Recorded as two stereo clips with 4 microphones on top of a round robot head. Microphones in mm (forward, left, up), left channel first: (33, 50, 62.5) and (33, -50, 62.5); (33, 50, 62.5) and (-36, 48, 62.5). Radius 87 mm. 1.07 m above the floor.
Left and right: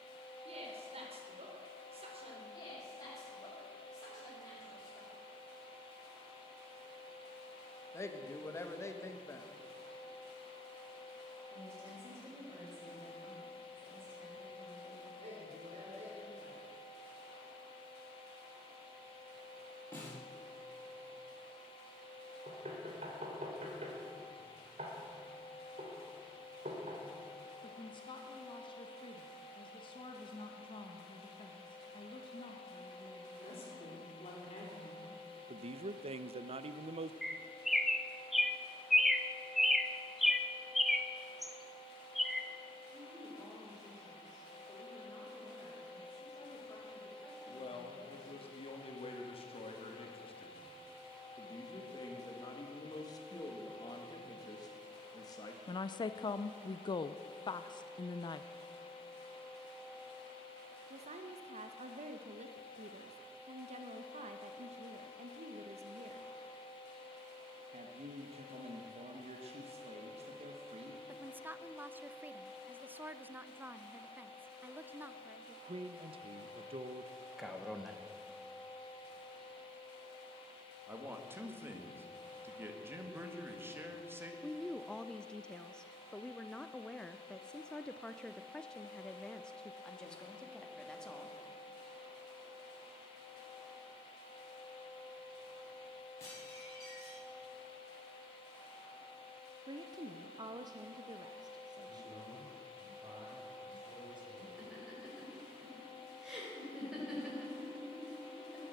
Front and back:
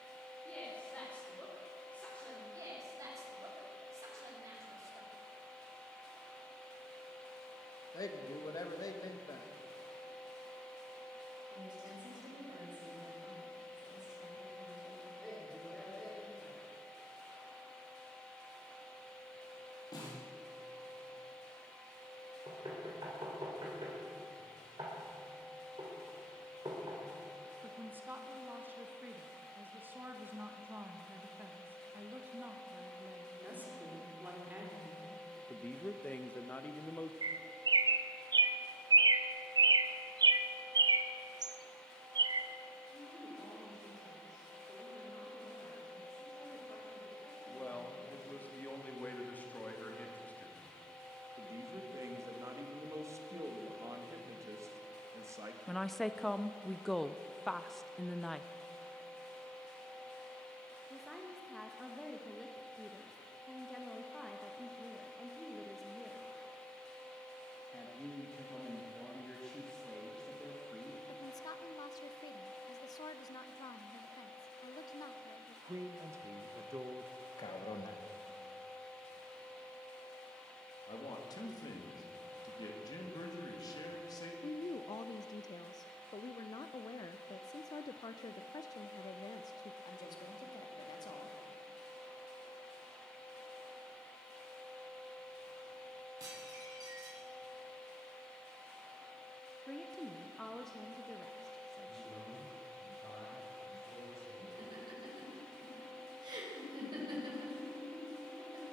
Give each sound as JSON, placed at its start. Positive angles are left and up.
{"t": 0.5, "sound": "a woman speaking", "azimuth_deg": -70, "distance_m": 4.0}
{"t": 2.5, "sound": "a woman speaking", "azimuth_deg": 150, "distance_m": 6.0}
{"t": 7.9, "sound": "a man speaking", "azimuth_deg": 30, "distance_m": 1.6}
{"t": 11.5, "sound": "a woman speaking", "azimuth_deg": -160, "distance_m": 5.5}
{"t": 15.2, "sound": "a man speaking", "azimuth_deg": -85, "distance_m": 4.5}
{"t": 19.9, "sound": "a snare drum", "azimuth_deg": 15, "distance_m": 6.0}
{"t": 22.5, "sound": "knocking", "azimuth_deg": -130, "distance_m": 2.5}
{"t": 27.6, "sound": "a woman speaking", "azimuth_deg": 125, "distance_m": 1.4}
{"t": 33.4, "sound": "a woman speaking", "azimuth_deg": 120, "distance_m": 4.0}
{"t": 35.5, "sound": "a man speaking", "azimuth_deg": -70, "distance_m": 0.6}
{"t": 37.2, "sound": "a bird", "azimuth_deg": 180, "distance_m": 0.7}
{"t": 42.9, "sound": "a woman speaking", "azimuth_deg": 20, "distance_m": 5.5}
{"t": 47.5, "sound": "a man speaking", "azimuth_deg": 70, "distance_m": 2.5}
{"t": 51.4, "sound": "a man speaking", "azimuth_deg": 140, "distance_m": 2.0}
{"t": 55.7, "sound": "a woman speaking", "azimuth_deg": 90, "distance_m": 0.6}
{"t": 60.9, "sound": "a woman speaking", "azimuth_deg": -85, "distance_m": 0.8}
{"t": 67.7, "sound": "a man speaking", "azimuth_deg": -80, "distance_m": 1.3}
{"t": 71.1, "sound": "a woman speaking", "azimuth_deg": -20, "distance_m": 0.7}
{"t": 75.7, "sound": "a man speaking", "azimuth_deg": -125, "distance_m": 0.7}
{"t": 77.4, "sound": "a man speaking", "azimuth_deg": -5, "distance_m": 1.2}
{"t": 80.9, "sound": "a man speaking", "azimuth_deg": -25, "distance_m": 2.0}
{"t": 84.4, "sound": "a woman speaking", "azimuth_deg": 10, "distance_m": 0.5}
{"t": 89.8, "sound": "a woman speaking", "azimuth_deg": 10, "distance_m": 2.0}
{"t": 96.2, "sound": "dishes clattering", "azimuth_deg": 155, "distance_m": 5.5}
{"t": 99.7, "sound": "a woman speaking", "azimuth_deg": -80, "distance_m": 0.9}
{"t": 101.9, "sound": "a man speaking", "azimuth_deg": -50, "distance_m": 7.0}
{"t": 104.6, "sound": "laughter", "azimuth_deg": -175, "distance_m": 5.5}